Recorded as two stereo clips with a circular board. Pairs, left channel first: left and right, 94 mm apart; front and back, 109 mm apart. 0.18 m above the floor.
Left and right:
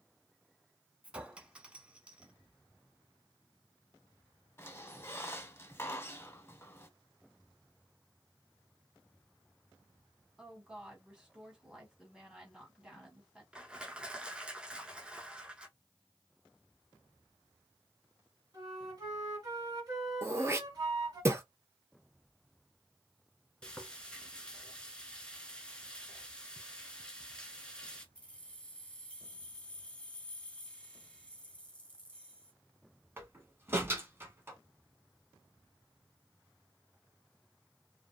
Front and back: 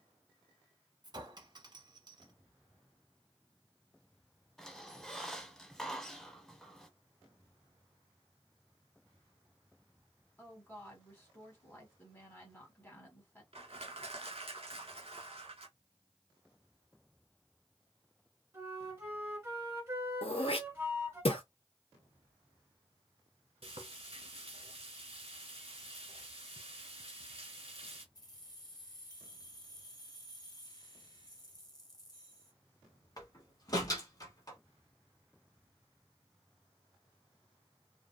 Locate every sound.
1.0 s a clink: 160° right, 0.8 m
4.6 s a squeak: 80° left, 0.6 m
10.4 s a woman speaking: 20° right, 1.4 m
13.5 s crushing: 170° right, 0.6 m
18.5 s a flute: 120° right, 2 m
20.2 s throat clearing: 30° right, 0.6 m
23.6 s frying: 170° left, 0.7 m
28.1 s keys jangling: 20° left, 1.0 m
33.2 s a door slam: 35° right, 1.0 m